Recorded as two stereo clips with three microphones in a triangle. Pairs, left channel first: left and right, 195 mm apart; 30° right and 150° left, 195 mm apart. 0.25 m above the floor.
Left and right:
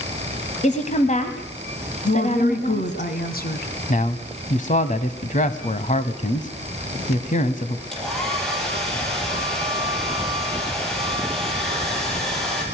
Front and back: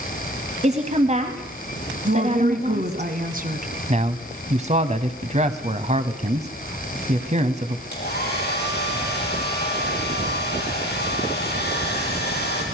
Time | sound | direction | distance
0.6 | a woman speaking | 120° left | 1.7 m
2.0 | a woman speaking | 115° left | 1.9 m
3.9 | a man speaking | 115° left | 1.3 m
7.9 | a hair dryer | 5° left | 6.5 m